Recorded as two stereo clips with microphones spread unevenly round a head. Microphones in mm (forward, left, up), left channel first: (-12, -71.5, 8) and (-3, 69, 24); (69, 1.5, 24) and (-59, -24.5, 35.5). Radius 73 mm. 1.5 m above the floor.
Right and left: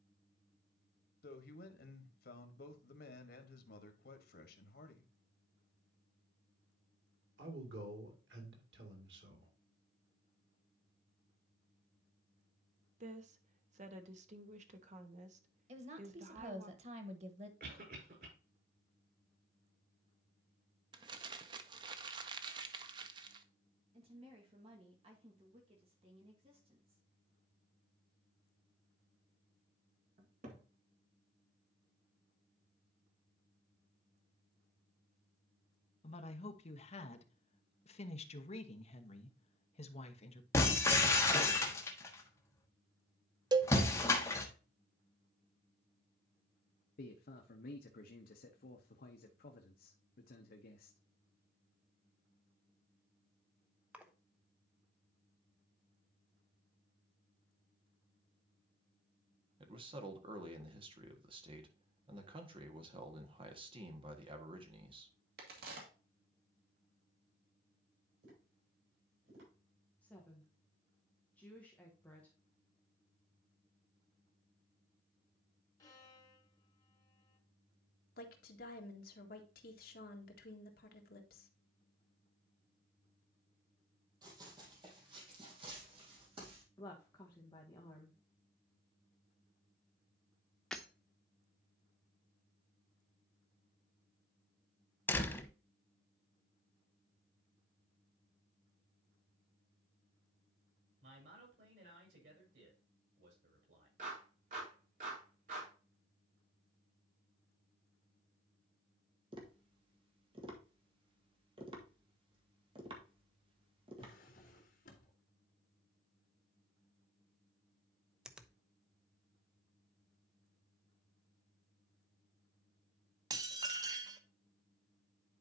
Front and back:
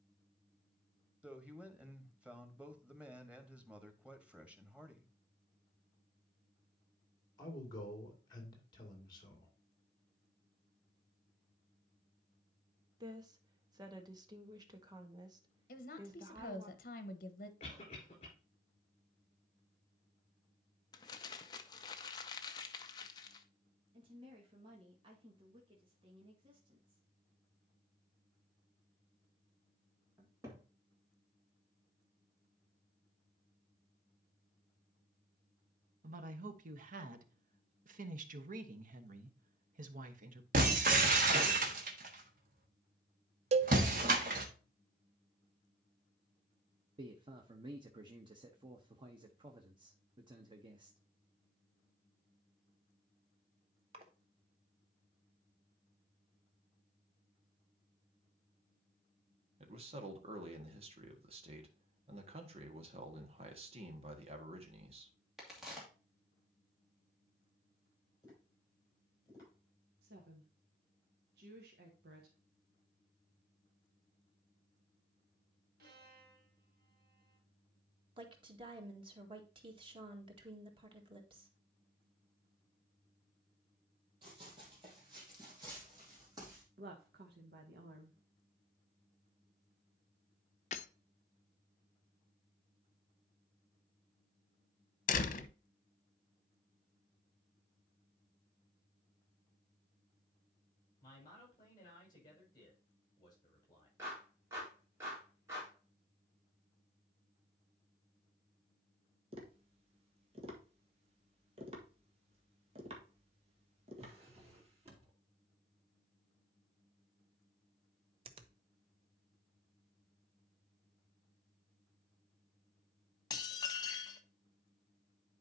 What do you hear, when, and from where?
1.2 s a man speaking: 85° right, 1.3 m
7.4 s a man speaking: 75° left, 2.5 m
13.0 s a woman speaking: 130° left, 1.2 m
15.7 s a woman speaking: 40° left, 1.2 m
17.6 s a cough: 60° left, 4.5 m
20.9 s crumpling: 65° left, 0.5 m
23.9 s a woman speaking: 135° left, 1.8 m
30.2 s a cupboard door: 125° left, 1.7 m
36.0 s a woman speaking: 140° right, 1.0 m
40.5 s breaking glass: 165° right, 1.3 m
43.5 s a cowbell: 150° left, 0.5 m
47.0 s a man speaking: 110° right, 0.9 m
53.9 s a splash: 160° left, 0.8 m
59.6 s a man speaking: 145° left, 1.5 m
65.4 s a crack: 105° left, 2.5 m
68.2 s tapping: 80° left, 6 m
70.0 s a woman speaking: 175° right, 1.4 m
75.8 s a violin: 160° right, 4 m
78.2 s a woman speaking: 115° right, 1.7 m
84.2 s running footsteps: 140° left, 2.5 m; by 86.6 s 130° left, 3.5 m
86.8 s a woman speaking: 160° right, 1.3 m
90.7 s breaking glass: straight ahead, 0.7 m
95.1 s a door slam: 15° right, 0.8 m
101.0 s a man speaking: 75° left, 5 m
104.0 s a clap: 120° left, 3.5 m
109.3 s tapping: 140° left, 1.6 m
114.0 s a drawer: 130° right, 2.5 m
118.2 s a finger snap: 160° left, 0.6 m
123.3 s dishes clattering: 65° left, 0.7 m